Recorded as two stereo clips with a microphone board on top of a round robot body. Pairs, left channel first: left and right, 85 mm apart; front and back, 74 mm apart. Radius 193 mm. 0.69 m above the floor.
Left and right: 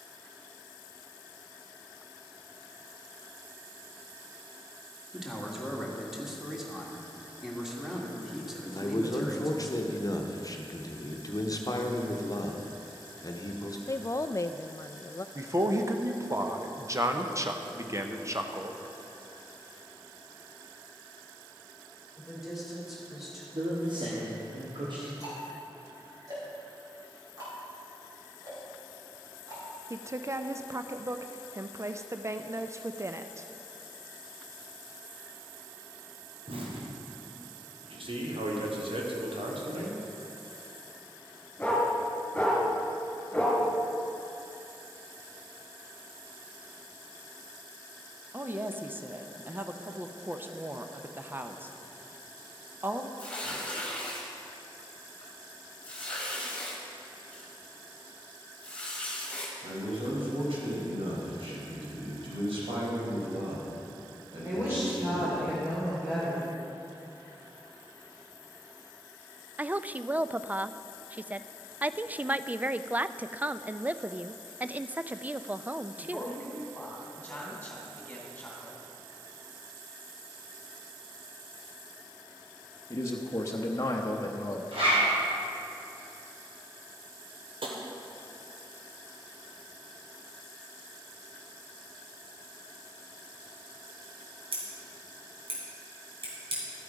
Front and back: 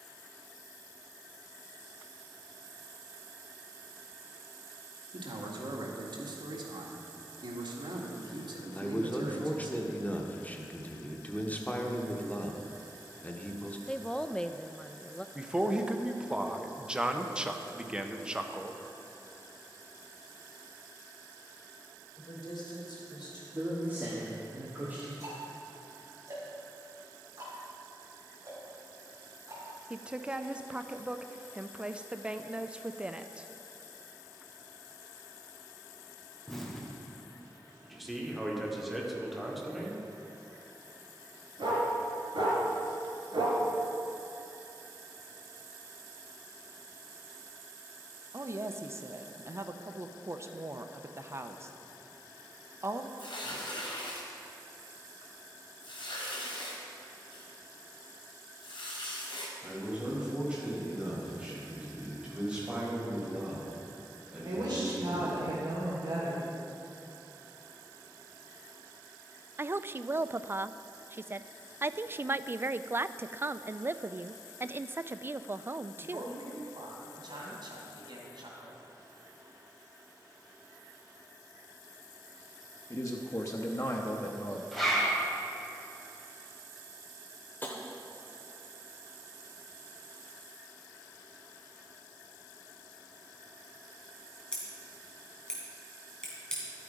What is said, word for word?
The towers are erected two stories high and were surrounded with heaps of I was unfortunate enough, she continued, to inspire him with love, and he was... They've all made their money. Look. Before he could reply, Johnny Chuck began to chuckle. The distance was to fill in the sand and approached him. He took out his pocketbook and placed the banknotes within it. See how he turns his head several times for me? Oh yes, he said. I have a couple of quarts more up at the house. Oh. I was unfortunate enough to inspire him with love. I wish God I had known her better. I hope she will, Papa, she said. I think she might be very glad to come and live with you, and in such a beautiful home, too. It is, of course, undeniable that love.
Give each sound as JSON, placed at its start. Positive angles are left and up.
{"t": 5.1, "sound": "a man speaking", "azimuth_deg": -175, "distance_m": 1.9}
{"t": 8.8, "sound": "a man speaking", "azimuth_deg": 60, "distance_m": 1.1}
{"t": 13.9, "sound": "a woman speaking", "azimuth_deg": 70, "distance_m": 0.5}
{"t": 15.3, "sound": "a man speaking", "azimuth_deg": -110, "distance_m": 1.1}
{"t": 22.2, "sound": "a woman speaking", "azimuth_deg": -5, "distance_m": 3.5}
{"t": 23.5, "sound": "a man speaking", "azimuth_deg": -115, "distance_m": 1.8}
{"t": 25.2, "sound": "ticking", "azimuth_deg": -135, "distance_m": 4.5}
{"t": 29.9, "sound": "a woman speaking", "azimuth_deg": -115, "distance_m": 0.7}
{"t": 36.5, "sound": "an explosion", "azimuth_deg": -90, "distance_m": 1.5}
{"t": 37.8, "sound": "a man speaking", "azimuth_deg": -90, "distance_m": 2.0}
{"t": 41.6, "sound": "a dog barking", "azimuth_deg": 165, "distance_m": 3.0}
{"t": 48.3, "sound": "a woman speaking", "azimuth_deg": -150, "distance_m": 0.9}
{"t": 53.2, "sound": "tearing paper", "azimuth_deg": 10, "distance_m": 1.0}
{"t": 59.6, "sound": "a man speaking", "azimuth_deg": -105, "distance_m": 4.5}
{"t": 64.5, "sound": "a woman speaking", "azimuth_deg": -155, "distance_m": 3.0}
{"t": 69.6, "sound": "a woman speaking", "azimuth_deg": -150, "distance_m": 0.5}
{"t": 76.0, "sound": "a man speaking", "azimuth_deg": 165, "distance_m": 3.0}
{"t": 82.9, "sound": "a man speaking", "azimuth_deg": 35, "distance_m": 0.9}
{"t": 84.7, "sound": "a zipper", "azimuth_deg": -90, "distance_m": 4.0}
{"t": 87.6, "sound": "tapping", "azimuth_deg": -70, "distance_m": 0.9}
{"t": 94.5, "sound": "scissors", "azimuth_deg": -80, "distance_m": 3.0}